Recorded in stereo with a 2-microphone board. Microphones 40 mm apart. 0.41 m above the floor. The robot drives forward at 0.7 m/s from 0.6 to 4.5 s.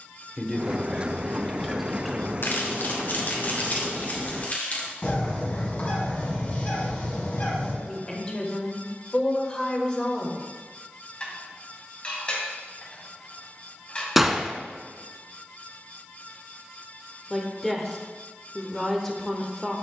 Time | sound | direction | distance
0.4 | a man speaking | 5° right (ahead or behind) | 1.4 m
2.4 | crumpling | 60° left (ahead or behind) | 2.5 m
5.0 | a bird | 45° left (ahead or behind) | 2.5 m
7.8 | a woman speaking | 25° left (ahead or behind) | 1.6 m
11.2 | dishes clattering | 25° left (ahead or behind) | 1.8 m
14.2 | a gunshot | 10° right (ahead or behind) | 0.7 m
17.3 | a woman speaking | 10° left (ahead or behind) | 1.1 m